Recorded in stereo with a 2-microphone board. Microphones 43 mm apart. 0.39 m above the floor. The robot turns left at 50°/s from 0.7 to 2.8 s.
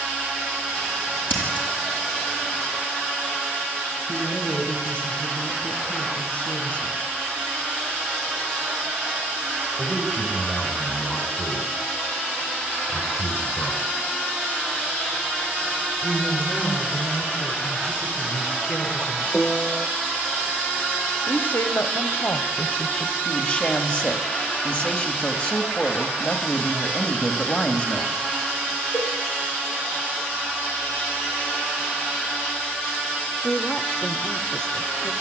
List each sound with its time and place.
1.3 s scissors: 50° left (ahead or behind), 9 m; by 1.7 s 30° left (ahead or behind), 9 m
4.1 s a woman speaking: 30° left (ahead or behind), 4 m
9.8 s a man speaking: 30° left (ahead or behind), 4.5 m
16.0 s a woman speaking: 40° left (ahead or behind), 7 m
19.3 s a piano: 15° left (ahead or behind), 0.6 m
21.3 s a woman speaking: 55° left (ahead or behind), 1.9 m
23.2 s a man speaking: 30° left (ahead or behind), 2.5 m
28.9 s a cowbell: 30° left (ahead or behind), 6.5 m
33.4 s a woman speaking: 25° left (ahead or behind), 0.9 m